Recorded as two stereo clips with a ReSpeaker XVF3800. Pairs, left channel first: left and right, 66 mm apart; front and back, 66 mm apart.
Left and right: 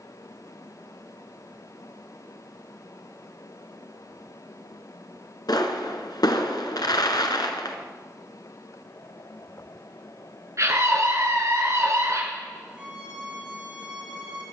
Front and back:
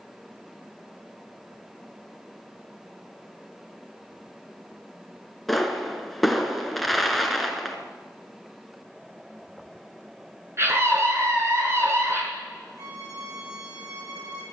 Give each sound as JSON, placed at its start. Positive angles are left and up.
{"t": 5.5, "sound": "a pop", "azimuth_deg": 90, "distance_m": 1.7}
{"t": 10.6, "sound": "a scream", "azimuth_deg": -130, "distance_m": 5.5}
{"t": 12.8, "sound": "a violin", "azimuth_deg": -160, "distance_m": 8.5}